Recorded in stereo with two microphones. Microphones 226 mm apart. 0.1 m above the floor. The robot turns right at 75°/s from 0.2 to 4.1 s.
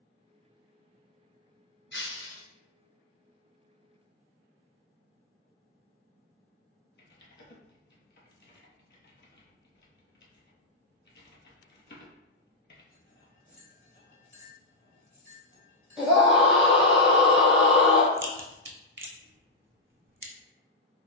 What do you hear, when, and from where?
1.9 s breaking glass: 55° left, 0.5 m; by 2.5 s 95° left, 0.5 m
7.0 s typing on a keyboard: 55° left (ahead or behind), 0.6 m
12.9 s cutlery clinking: 45° left (ahead or behind), 1.3 m
16.0 s a scream: 5° right (ahead or behind), 1.1 m
18.2 s a crack: 60° right (ahead or behind), 0.6 m